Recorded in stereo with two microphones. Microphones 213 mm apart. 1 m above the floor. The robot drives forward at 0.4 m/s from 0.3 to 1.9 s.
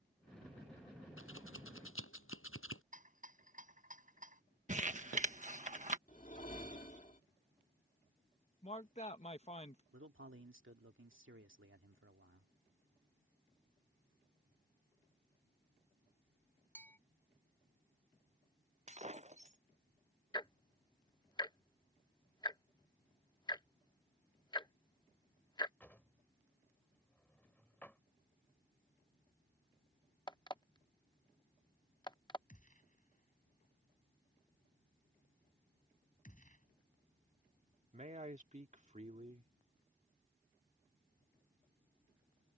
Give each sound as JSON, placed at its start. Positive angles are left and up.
{"t": 1.2, "sound": "scissors", "side_deg": 80}
{"t": 2.9, "sound": "a rattle", "side_deg": -40}
{"t": 4.7, "sound": "crumpling", "side_deg": -35}
{"t": 6.1, "sound": "a whoosh", "side_deg": 40}
{"t": 8.6, "sound": "a man speaking", "side_deg": 35}
{"t": 9.9, "sound": "a man speaking", "side_deg": -75}
{"t": 16.8, "sound": "a bell", "side_deg": 10}
{"t": 18.9, "sound": "breaking glass", "side_deg": -35}
{"t": 20.3, "sound": "ticking", "side_deg": 20}
{"t": 25.8, "sound": "a drawer", "side_deg": 10}
{"t": 30.3, "sound": "an alarm clock", "side_deg": 20}
{"t": 32.5, "sound": "a gunshot", "side_deg": 40}
{"t": 37.9, "sound": "a man speaking", "side_deg": -35}